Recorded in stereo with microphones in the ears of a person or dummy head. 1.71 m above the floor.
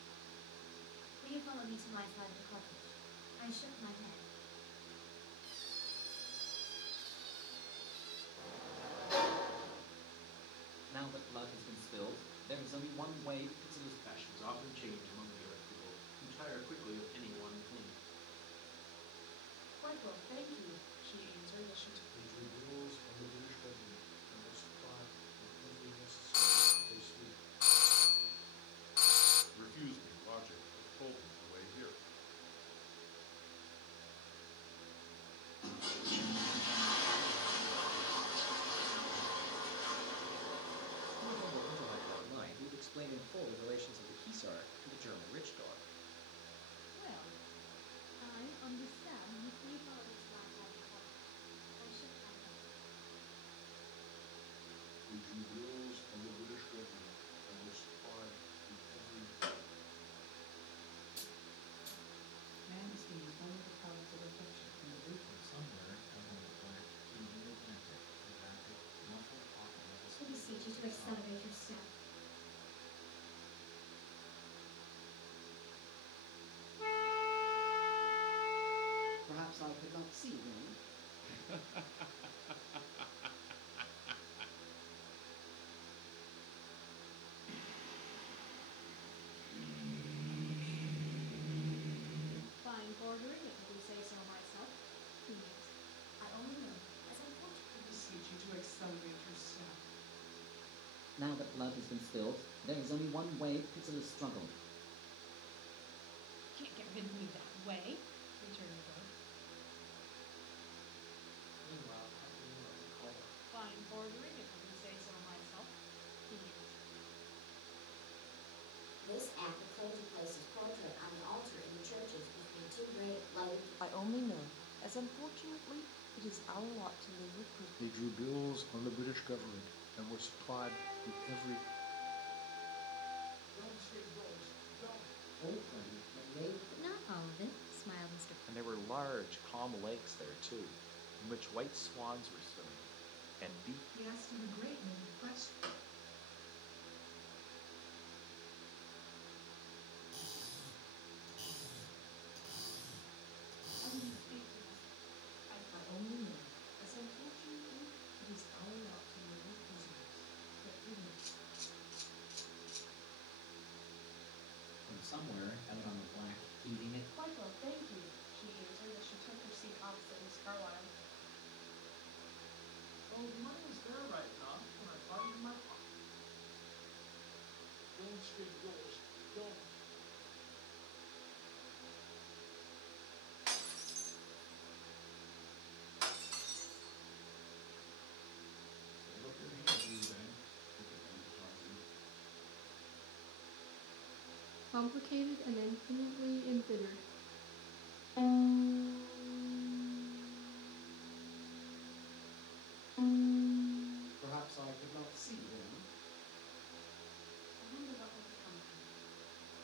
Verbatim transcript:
Will you follow me to my side of the cottage? I shook my head. Now that blood has been spilled, there is only one way. Exodus passions often change among the earth people, who tire quickly of any one thing. Quite well, thank you, she answered as she took the two rules from the British government and was supplied with everything necessary for their sleep. Refused me logic, but told me the way here. He would explain in full the relations of the Kisar to the German Richtdorf. Well, I understand you three fathers last on the cottage. I should have them. We drew rules from the British government and were supplied with every... Manstein followed the path of affection from the roof somewhere among the black, evenly connected, erratic, muffled talking of the... I beseech you to accelerate your step. Perhaps I could not see him. Fine bordering, if I do say so myself. Yes, I only know as I want to beseech you to accelerate your step. Now that blood has been spilled, there is only one way, pitiless struggle. Can't get rid of me that way, returned the girl. Meanwhile, I knew what to call her. Fine bordering, if I can say so myself. Yes. This act of clergy places portrait on the altar in the churches between two great lighted... I only know, as unfortunately, it is our lot to live with Britain. They drew bills on the British government and were supplied with every... Old money, but late... But not all of it, smiled Mister And there were large, calm lakes there, too, in which white swans were swimming, and deep... He asked him a great many questions. How do you speak to us? I, I only know, as unfortunately, it is our lot to live with prisoners, but even... From somewhere, out on the black, heaving it... Quite well, thank you, she answered as she took her seat opposite Miss Carlyle. Oh, the money was there right enough when I thought it in my pocket. Don't straight doors, don't. Hold up your hand, you then. Complicated and infinitely embittered. Perhaps I could not see him. I wonder what will become of him.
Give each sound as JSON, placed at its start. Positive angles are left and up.
{"t": 1.2, "sound": "a woman speaking", "side_deg": 45, "distance_m": 1.8}
{"t": 5.4, "sound": "a squeak", "side_deg": -65, "distance_m": 1.4}
{"t": 8.4, "sound": "a sliding door", "side_deg": 5, "distance_m": 4.0}
{"t": 10.9, "sound": "a man speaking", "side_deg": -10, "distance_m": 1.4}
{"t": 14.0, "sound": "a man speaking", "side_deg": 5, "distance_m": 1.8}
{"t": 19.8, "sound": "a woman speaking", "side_deg": 65, "distance_m": 1.8}
{"t": 22.1, "sound": "a man speaking", "side_deg": 35, "distance_m": 2.0}
{"t": 26.3, "sound": "a doorbell", "side_deg": 45, "distance_m": 0.6}
{"t": 29.5, "sound": "a man speaking", "side_deg": 60, "distance_m": 1.0}
{"t": 35.6, "sound": "a toilet flushing", "side_deg": 25, "distance_m": 3.5}
{"t": 41.2, "sound": "a man speaking", "side_deg": -60, "distance_m": 1.0}
{"t": 46.9, "sound": "a woman speaking", "side_deg": 55, "distance_m": 0.6}
{"t": 49.6, "sound": "a woman speaking", "side_deg": 30, "distance_m": 1.3}
{"t": 55.1, "sound": "a man speaking", "side_deg": -5, "distance_m": 4.5}
{"t": 59.4, "sound": "a gunshot", "side_deg": 65, "distance_m": 1.0}
{"t": 61.2, "sound": "a dropped coin", "side_deg": -15, "distance_m": 2.0}
{"t": 62.7, "sound": "a man speaking", "side_deg": -45, "distance_m": 2.5}
{"t": 65.3, "sound": "a man speaking", "side_deg": 75, "distance_m": 4.0}
{"t": 70.2, "sound": "a woman speaking", "side_deg": 55, "distance_m": 3.0}
{"t": 76.8, "sound": "a flute", "side_deg": 20, "distance_m": 1.1}
{"t": 79.3, "sound": "a man speaking", "side_deg": -70, "distance_m": 0.8}
{"t": 81.2, "sound": "laughter", "side_deg": -40, "distance_m": 0.8}
{"t": 87.5, "sound": "singing", "side_deg": -35, "distance_m": 1.0}
{"t": 92.5, "sound": "a woman speaking", "side_deg": 60, "distance_m": 0.8}
{"t": 96.2, "sound": "a woman speaking", "side_deg": 75, "distance_m": 2.0}
{"t": 97.7, "sound": "a woman speaking", "side_deg": -55, "distance_m": 2.5}
{"t": 101.2, "sound": "a man speaking", "side_deg": -15, "distance_m": 0.6}
{"t": 106.5, "sound": "a woman speaking", "side_deg": -40, "distance_m": 1.1}
{"t": 111.6, "sound": "a man speaking", "side_deg": 20, "distance_m": 2.5}
{"t": 113.4, "sound": "a woman speaking", "side_deg": 5, "distance_m": 1.9}
{"t": 119.0, "sound": "a woman speaking", "side_deg": 70, "distance_m": 3.0}
{"t": 123.8, "sound": "a woman speaking", "side_deg": 25, "distance_m": 0.6}
{"t": 127.8, "sound": "a man speaking", "side_deg": 25, "distance_m": 0.6}
{"t": 130.6, "sound": "a flute", "side_deg": -10, "distance_m": 1.2}
{"t": 133.5, "sound": "a man speaking", "side_deg": 0, "distance_m": 3.0}
{"t": 135.4, "sound": "a man speaking", "side_deg": 20, "distance_m": 1.7}
{"t": 136.7, "sound": "a woman speaking", "side_deg": 55, "distance_m": 0.6}
{"t": 138.5, "sound": "a man speaking", "side_deg": -5, "distance_m": 0.5}
{"t": 143.9, "sound": "a woman speaking", "side_deg": -80, "distance_m": 2.0}
{"t": 145.6, "sound": "a gunshot", "side_deg": -60, "distance_m": 1.1}
{"t": 150.1, "sound": "cutlery clinking", "side_deg": -30, "distance_m": 4.0}
{"t": 153.8, "sound": "a woman speaking", "side_deg": 40, "distance_m": 3.0}
{"t": 155.7, "sound": "a woman speaking", "side_deg": 55, "distance_m": 1.9}
{"t": 161.2, "sound": "a camera shutter", "side_deg": -40, "distance_m": 3.5}
{"t": 164.9, "sound": "a man speaking", "side_deg": 50, "distance_m": 1.9}
{"t": 167.1, "sound": "a woman speaking", "side_deg": -15, "distance_m": 4.0}
{"t": 173.1, "sound": "a woman speaking", "side_deg": -75, "distance_m": 2.0}
{"t": 175.2, "sound": "a piano", "side_deg": 70, "distance_m": 4.0}
{"t": 177.9, "sound": "a man speaking", "side_deg": -30, "distance_m": 2.0}
{"t": 183.5, "sound": "breaking glass", "side_deg": -60, "distance_m": 1.9}
{"t": 189.1, "sound": "a man speaking", "side_deg": 5, "distance_m": 2.0}
{"t": 194.7, "sound": "a woman speaking", "side_deg": -65, "distance_m": 0.6}
{"t": 198.2, "sound": "a violin", "side_deg": 20, "distance_m": 1.4}
{"t": 204.2, "sound": "a man speaking", "side_deg": 45, "distance_m": 3.0}
{"t": 207.6, "sound": "a woman speaking", "side_deg": -20, "distance_m": 4.0}